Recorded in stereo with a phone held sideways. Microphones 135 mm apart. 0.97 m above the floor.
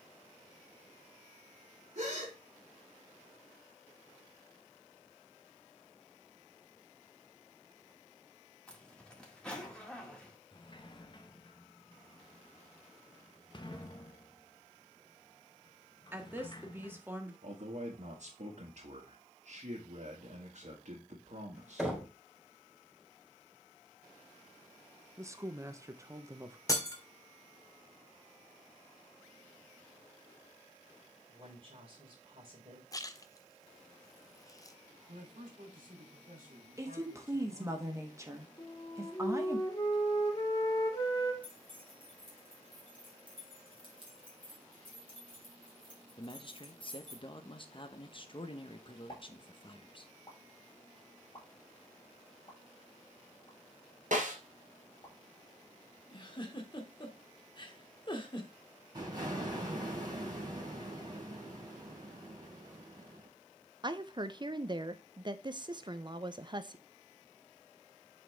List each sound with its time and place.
1.9 s a gasp: 60° right (ahead or behind), 3.5 m
8.7 s a zipper: 5° left (ahead or behind), 1.9 m
10.5 s a sliding door: 35° left (ahead or behind), 0.8 m
16.1 s a woman speaking: 15° right (ahead or behind), 1.5 m
17.4 s a man speaking: 60° right (ahead or behind), 1.5 m
21.8 s knocking: centre (ahead or behind), 2.5 m
25.2 s a woman speaking: 20° right (ahead or behind), 0.8 m
26.7 s breaking glass: 25° left (ahead or behind), 1.7 m
31.3 s a woman speaking: 45° right (ahead or behind), 3.5 m
32.9 s a splash: 25° left (ahead or behind), 0.6 m
35.1 s a man speaking: 75° right (ahead or behind), 2.5 m
36.8 s a woman speaking: 20° right (ahead or behind), 1.3 m
38.6 s a flute: 25° left (ahead or behind), 2 m
41.4 s keys jangling: 40° right (ahead or behind), 3 m
46.2 s a man speaking: 40° left (ahead or behind), 0.9 m
49.1 s a pop: 35° left (ahead or behind), 1.8 m
54.1 s a snare drum: 65° right (ahead or behind), 2.5 m
56.1 s a giggle: 35° left (ahead or behind), 1.1 m
59.0 s an explosion: 30° right (ahead or behind), 3.5 m
63.8 s a woman speaking: 35° right (ahead or behind), 0.6 m